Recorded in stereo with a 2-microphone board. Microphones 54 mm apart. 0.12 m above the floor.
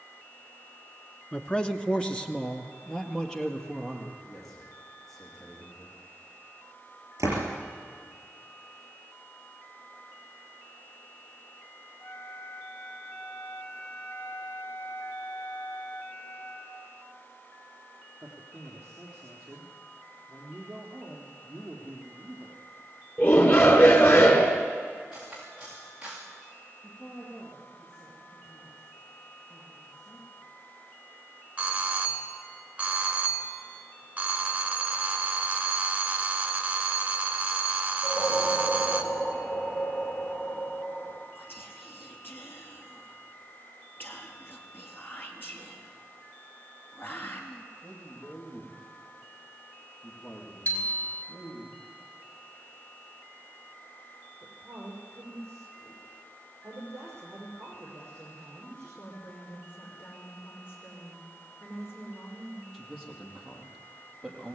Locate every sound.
1.3 s a man speaking: 20° left (ahead or behind), 1.2 m; by 4.1 s 10° left (ahead or behind), 3 m
4.2 s a man speaking: centre (ahead or behind), 7 m
7.2 s a door slam: 65° right (ahead or behind), 6 m
12.0 s a flute: 65° left (ahead or behind), 2 m
18.2 s a man speaking: 30° right (ahead or behind), 3.5 m
23.2 s a shout: 40° left (ahead or behind), 1.8 m
25.1 s cutlery clinking: 15° right (ahead or behind), 7.5 m
26.8 s a woman speaking: centre (ahead or behind), 8.5 m
31.6 s a doorbell: 25° right (ahead or behind), 1.7 m
38.0 s a whoosh: 50° left (ahead or behind), 7 m
41.4 s whispering: 40° left (ahead or behind), 3.5 m
47.8 s a man speaking: 20° left (ahead or behind), 7.5 m
50.6 s a bicycle bell: 35° left (ahead or behind), 3 m
54.4 s a woman speaking: 45° right (ahead or behind), 5.5 m
59.0 s a woman speaking: 40° left (ahead or behind), 9 m
62.7 s a man speaking: centre (ahead or behind), 4.5 m